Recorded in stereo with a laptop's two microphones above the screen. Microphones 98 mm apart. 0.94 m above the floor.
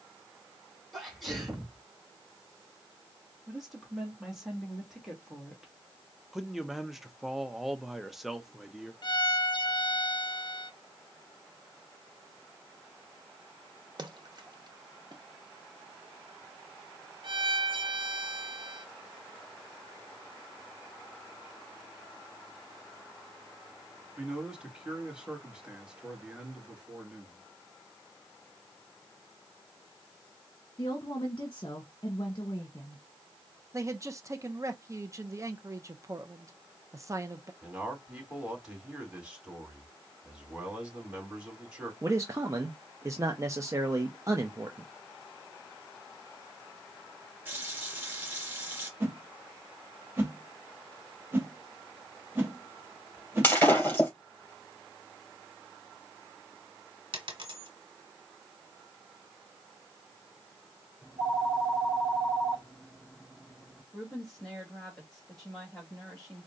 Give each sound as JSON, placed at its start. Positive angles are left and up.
{"t": 0.9, "sound": "a sneeze", "side_deg": 0, "distance_m": 1.9}
{"t": 3.5, "sound": "a woman speaking", "side_deg": -5, "distance_m": 1.8}
{"t": 6.3, "sound": "a man speaking", "side_deg": -5, "distance_m": 0.5}
{"t": 9.0, "sound": "a violin", "side_deg": 50, "distance_m": 0.6}
{"t": 14.0, "sound": "a splash", "side_deg": -45, "distance_m": 0.7}
{"t": 17.2, "sound": "a violin", "side_deg": -55, "distance_m": 0.7}
{"t": 24.2, "sound": "a man speaking", "side_deg": -10, "distance_m": 1.6}
{"t": 30.8, "sound": "a woman speaking", "side_deg": 35, "distance_m": 1.1}
{"t": 33.7, "sound": "a man speaking", "side_deg": -35, "distance_m": 0.5}
{"t": 37.6, "sound": "a man speaking", "side_deg": -10, "distance_m": 3.5}
{"t": 42.0, "sound": "a man speaking", "side_deg": -30, "distance_m": 0.7}
{"t": 47.5, "sound": "a running tap", "side_deg": -20, "distance_m": 2.0}
{"t": 49.0, "sound": "a whoosh", "side_deg": -25, "distance_m": 1.9}
{"t": 53.4, "sound": "breaking glass", "side_deg": 20, "distance_m": 2.5}
{"t": 57.1, "sound": "a dropped coin", "side_deg": -60, "distance_m": 1.6}
{"t": 61.0, "sound": "a phone ringing", "side_deg": 0, "distance_m": 2.5}
{"t": 63.9, "sound": "a woman speaking", "side_deg": 5, "distance_m": 2.5}